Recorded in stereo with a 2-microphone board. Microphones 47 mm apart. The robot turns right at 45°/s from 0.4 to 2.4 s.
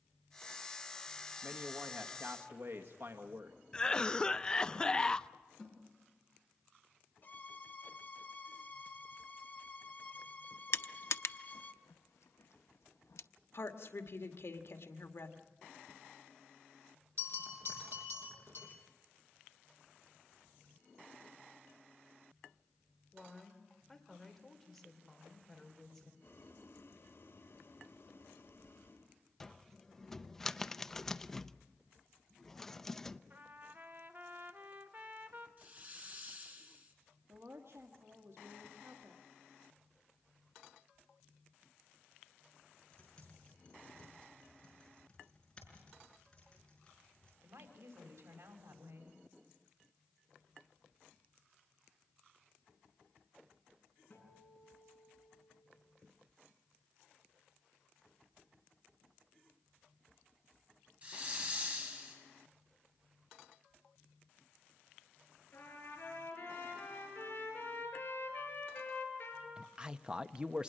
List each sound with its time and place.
1.4 s a man speaking: 140° right, 1.4 m; by 3.6 s 95° right, 1.4 m
3.7 s a cough: 15° left (ahead or behind), 0.5 m
5.6 s a snare drum: 15° left (ahead or behind), 4 m
7.2 s a violin: 45° left (ahead or behind), 1.0 m
10.7 s crushing: 75° left (ahead or behind), 0.7 m
13.5 s a woman speaking: 65° left (ahead or behind), 2 m
17.2 s a bell: 60° right (ahead or behind), 5.5 m
23.1 s a woman speaking: 5° left (ahead or behind), 3.5 m
26.2 s boiling: 60° left (ahead or behind), 3 m
29.4 s a cupboard door: 5° left (ahead or behind), 0.5 m
33.3 s a trumpet: 45° right (ahead or behind), 1.3 m
35.6 s a hiss: 35° right (ahead or behind), 2.5 m
37.3 s a woman speaking: 70° right (ahead or behind), 2 m
42.9 s typing on a keyboard: 20° left (ahead or behind), 6 m
47.4 s a woman speaking: 85° right, 4.5 m
54.1 s a guitar: 30° left (ahead or behind), 10 m
61.0 s a hiss: 30° right (ahead or behind), 5 m
65.5 s a trumpet: 45° left (ahead or behind), 7 m
69.6 s a man speaking: 20° right (ahead or behind), 0.7 m